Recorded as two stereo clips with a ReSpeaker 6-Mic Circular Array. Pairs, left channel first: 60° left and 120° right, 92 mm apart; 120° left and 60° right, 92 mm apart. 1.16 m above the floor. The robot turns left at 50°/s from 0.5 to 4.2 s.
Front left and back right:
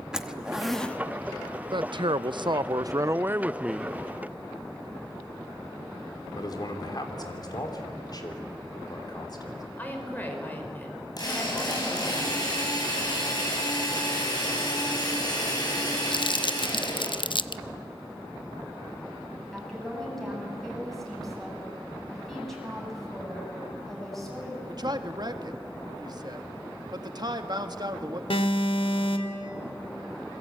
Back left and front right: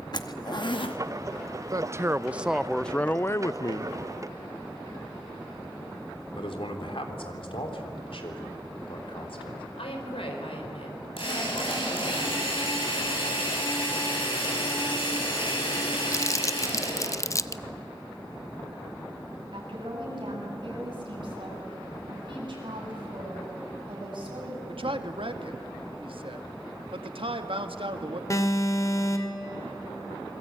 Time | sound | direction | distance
0.1 | a zipper | 160° left | 1.1 m
1.7 | a man speaking | 105° right | 0.6 m
6.3 | a man speaking | 105° left | 3 m
9.8 | a woman speaking | 130° left | 4 m
11.2 | a drill | 105° left | 10 m
16.1 | crumpling | 70° left | 0.6 m
19.5 | a woman speaking | 30° right | 7.5 m
24.7 | a man speaking | 80° right | 1.6 m
28.3 | an alarm | 65° left | 2.5 m